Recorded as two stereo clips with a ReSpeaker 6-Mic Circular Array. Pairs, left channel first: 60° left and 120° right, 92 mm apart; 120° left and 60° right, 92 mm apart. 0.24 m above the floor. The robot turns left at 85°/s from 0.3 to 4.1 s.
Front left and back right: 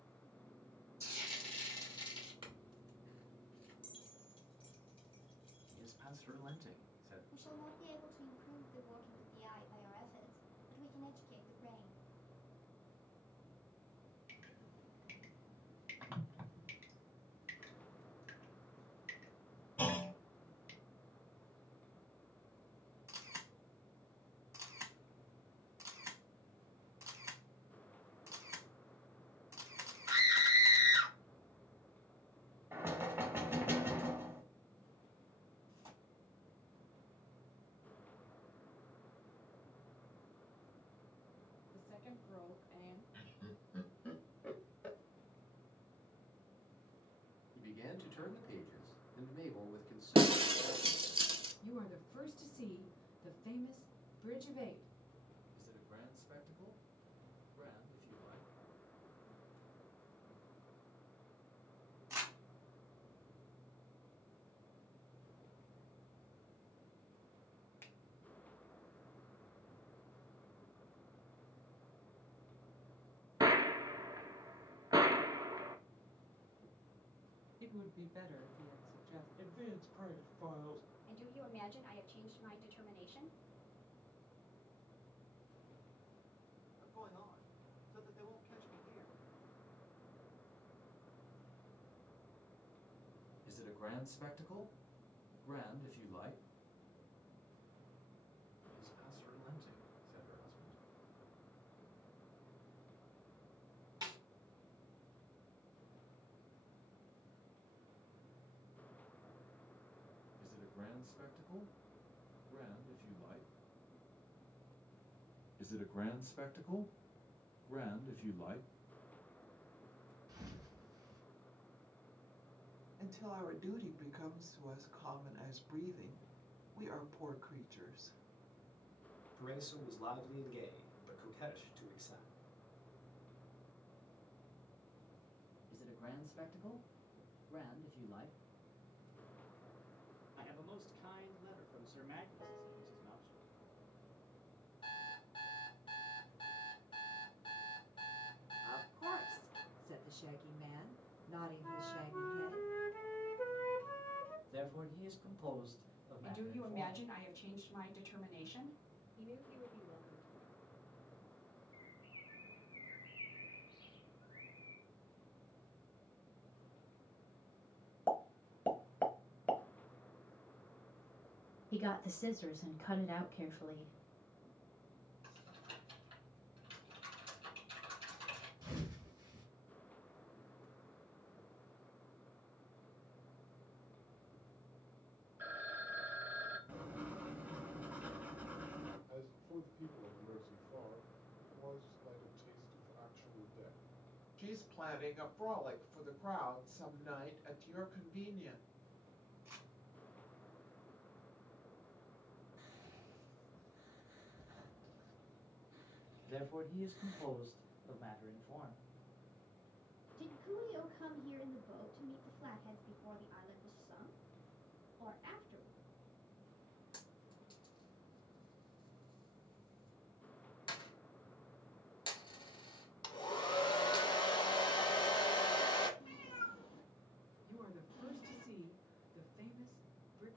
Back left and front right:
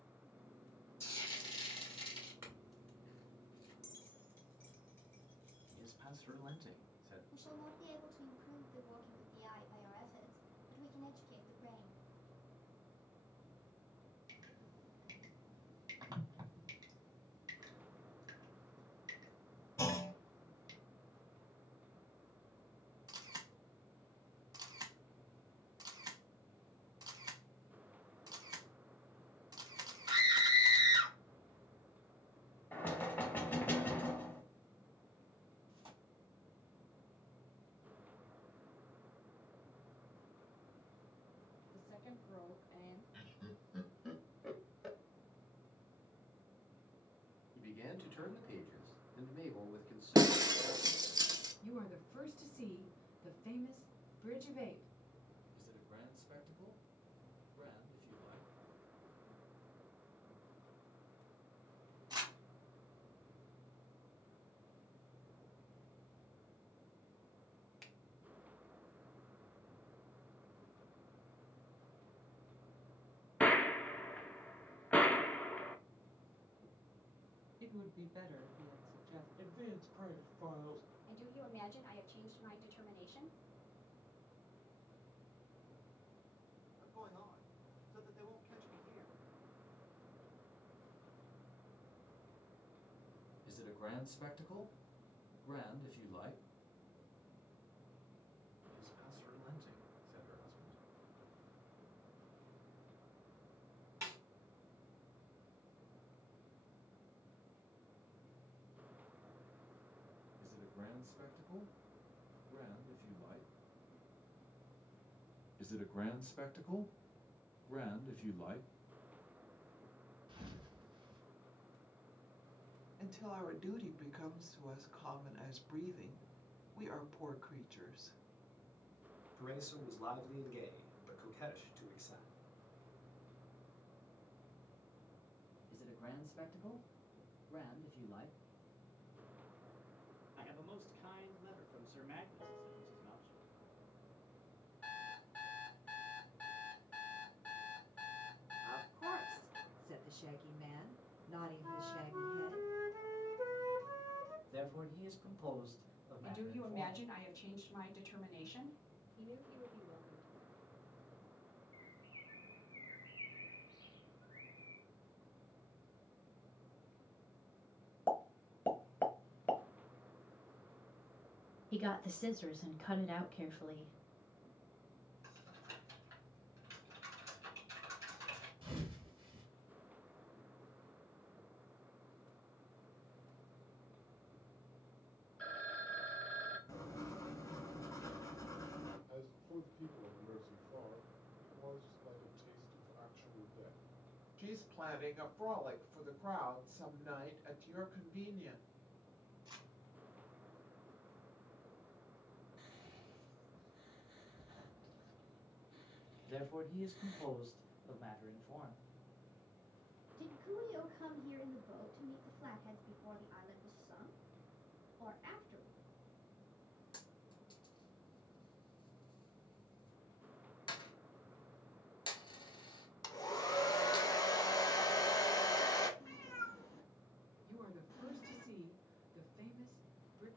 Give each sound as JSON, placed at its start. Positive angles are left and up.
{"t": 1.0, "sound": "frying", "azimuth_deg": -175, "distance_m": 2.0}
{"t": 2.4, "sound": "a clink", "azimuth_deg": -120, "distance_m": 1.9}
{"t": 3.8, "sound": "keys jangling", "azimuth_deg": 80, "distance_m": 2.0}
{"t": 5.7, "sound": "a man speaking", "azimuth_deg": -75, "distance_m": 1.6}
{"t": 7.3, "sound": "a woman speaking", "azimuth_deg": 115, "distance_m": 1.9}
{"t": 14.3, "sound": "dripping", "azimuth_deg": -60, "distance_m": 1.3}
{"t": 19.8, "sound": "a clunk", "azimuth_deg": 115, "distance_m": 0.5}
{"t": 23.1, "sound": "a camera shutter", "azimuth_deg": -75, "distance_m": 0.8}
{"t": 30.1, "sound": "a scream", "azimuth_deg": -75, "distance_m": 2.0}
{"t": 32.7, "sound": "knocking", "azimuth_deg": -175, "distance_m": 1.0}
{"t": 35.7, "sound": "tearing paper", "azimuth_deg": -90, "distance_m": 3.5}
{"t": 41.7, "sound": "a woman speaking", "azimuth_deg": 115, "distance_m": 1.7}
{"t": 43.1, "sound": "laughter", "azimuth_deg": 20, "distance_m": 1.2}
{"t": 47.5, "sound": "a man speaking", "azimuth_deg": 65, "distance_m": 1.6}
{"t": 50.1, "sound": "breaking glass", "azimuth_deg": -105, "distance_m": 0.6}
{"t": 51.6, "sound": "a woman speaking", "azimuth_deg": 60, "distance_m": 2.5}
{"t": 55.5, "sound": "a man speaking", "azimuth_deg": -75, "distance_m": 2.5}
{"t": 62.1, "sound": "crumpling", "azimuth_deg": -70, "distance_m": 1.8}
{"t": 67.8, "sound": "a finger snap", "azimuth_deg": 35, "distance_m": 1.1}
{"t": 73.4, "sound": "a gunshot", "azimuth_deg": -165, "distance_m": 0.6}
{"t": 77.6, "sound": "a woman speaking", "azimuth_deg": -85, "distance_m": 1.5}
{"t": 79.4, "sound": "a man speaking", "azimuth_deg": -60, "distance_m": 2.0}
{"t": 81.1, "sound": "a woman speaking", "azimuth_deg": 105, "distance_m": 1.2}
{"t": 86.8, "sound": "a man speaking", "azimuth_deg": 10, "distance_m": 1.5}
{"t": 93.5, "sound": "a man speaking", "azimuth_deg": 115, "distance_m": 1.9}
{"t": 98.7, "sound": "a man speaking", "azimuth_deg": -100, "distance_m": 3.0}
{"t": 104.0, "sound": "a snare drum", "azimuth_deg": -105, "distance_m": 2.0}
{"t": 110.4, "sound": "a man speaking", "azimuth_deg": -50, "distance_m": 1.1}
{"t": 115.6, "sound": "a man speaking", "azimuth_deg": 70, "distance_m": 1.0}
{"t": 120.3, "sound": "a thud", "azimuth_deg": -75, "distance_m": 1.4}
{"t": 123.0, "sound": "a woman speaking", "azimuth_deg": -135, "distance_m": 1.2}
{"t": 129.4, "sound": "a man speaking", "azimuth_deg": 65, "distance_m": 1.8}
{"t": 135.7, "sound": "a man speaking", "azimuth_deg": 85, "distance_m": 1.1}
{"t": 140.4, "sound": "a man speaking", "azimuth_deg": -115, "distance_m": 2.5}
{"t": 142.4, "sound": "a piano", "azimuth_deg": -75, "distance_m": 3.0}
{"t": 144.8, "sound": "an alarm clock", "azimuth_deg": 50, "distance_m": 1.2}
{"t": 148.6, "sound": "a woman speaking", "azimuth_deg": -80, "distance_m": 3.0}
{"t": 151.6, "sound": "a flute", "azimuth_deg": -10, "distance_m": 1.0}
{"t": 154.5, "sound": "a man speaking", "azimuth_deg": -100, "distance_m": 2.5}
{"t": 156.2, "sound": "a woman speaking", "azimuth_deg": 95, "distance_m": 1.9}
{"t": 159.2, "sound": "a woman speaking", "azimuth_deg": -65, "distance_m": 2.5}
{"t": 161.7, "sound": "a bird", "azimuth_deg": 85, "distance_m": 0.7}
{"t": 168.1, "sound": "a pop", "azimuth_deg": 100, "distance_m": 0.7}
{"t": 171.7, "sound": "a woman speaking", "azimuth_deg": 55, "distance_m": 1.0}
{"t": 175.2, "sound": "typing on a keyboard", "azimuth_deg": -110, "distance_m": 2.5}
{"t": 178.6, "sound": "a thud", "azimuth_deg": -75, "distance_m": 2.5}
{"t": 185.4, "sound": "a phone ringing", "azimuth_deg": -170, "distance_m": 1.0}
{"t": 186.7, "sound": "writing", "azimuth_deg": 170, "distance_m": 0.9}
{"t": 189.1, "sound": "a man speaking", "azimuth_deg": -85, "distance_m": 3.0}
{"t": 194.4, "sound": "a woman speaking", "azimuth_deg": -10, "distance_m": 1.1}
{"t": 199.4, "sound": "crumpling", "azimuth_deg": -65, "distance_m": 2.5}
{"t": 202.6, "sound": "whispering", "azimuth_deg": -65, "distance_m": 2.5}
{"t": 206.2, "sound": "a man speaking", "azimuth_deg": 55, "distance_m": 1.1}
{"t": 210.2, "sound": "a woman speaking", "azimuth_deg": -95, "distance_m": 2.5}
{"t": 216.9, "sound": "a dropped coin", "azimuth_deg": 90, "distance_m": 0.8}
{"t": 223.0, "sound": "a hair dryer", "azimuth_deg": 80, "distance_m": 0.7}
{"t": 226.0, "sound": "a cat meowing", "azimuth_deg": 65, "distance_m": 1.1}
{"t": 227.4, "sound": "a woman speaking", "azimuth_deg": -90, "distance_m": 2.5}